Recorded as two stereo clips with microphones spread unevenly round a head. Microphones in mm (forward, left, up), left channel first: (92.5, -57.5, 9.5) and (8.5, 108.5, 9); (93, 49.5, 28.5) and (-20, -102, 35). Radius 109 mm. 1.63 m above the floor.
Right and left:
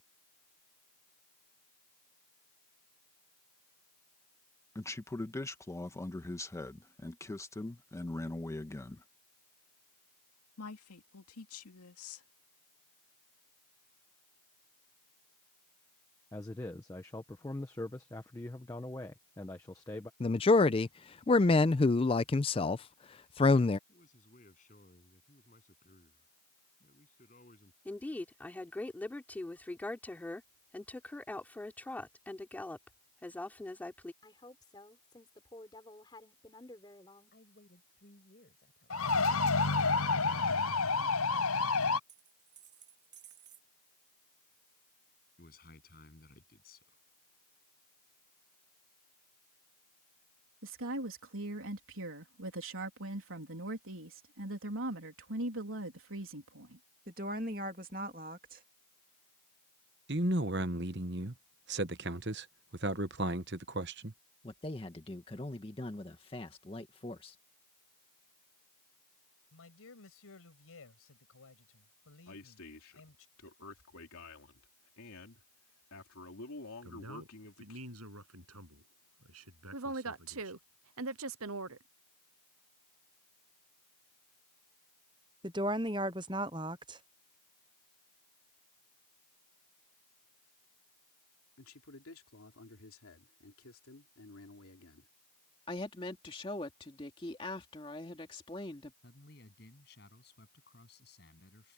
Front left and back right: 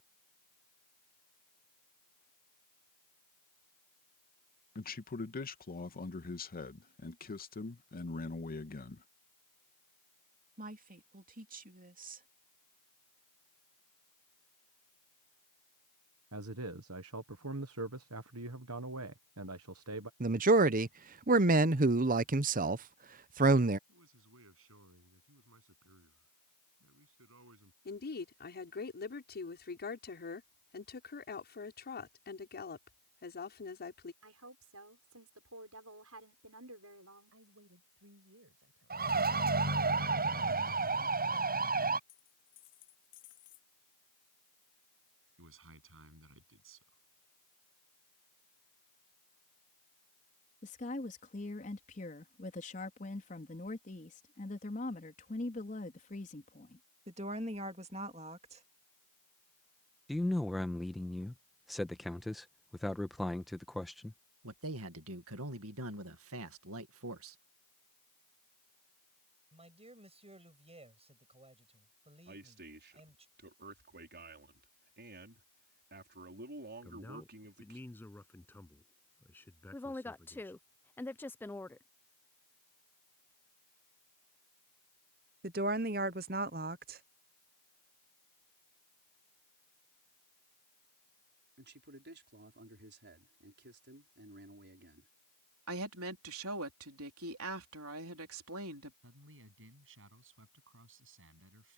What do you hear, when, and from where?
4.8 s a man speaking: 10° left
10.6 s a woman speaking: 80° right
16.3 s a man speaking: 140° right
20.2 s a man speaking: 115° right
23.9 s a man speaking: 125° right
27.9 s a woman speaking: 20° left
34.2 s a woman speaking: 135° right
37.3 s a woman speaking: 115° right
38.9 s a siren: 90° right; by 42.0 s 85° right
42.1 s a dropped coin: 95° left
45.4 s a man speaking: 115° right
50.6 s a woman speaking: 110° left
57.1 s a woman speaking: 170° left
60.1 s a man speaking: 145° left
64.4 s a man speaking: 130° right
69.5 s a man speaking: 70° right
72.3 s a man speaking: 95° right
76.8 s a man speaking: 135° left
79.7 s a woman speaking: 135° left
85.4 s a woman speaking: 175° right
91.6 s a man speaking: 95° right
95.7 s a woman speaking: 135° right
99.0 s a man speaking: 110° right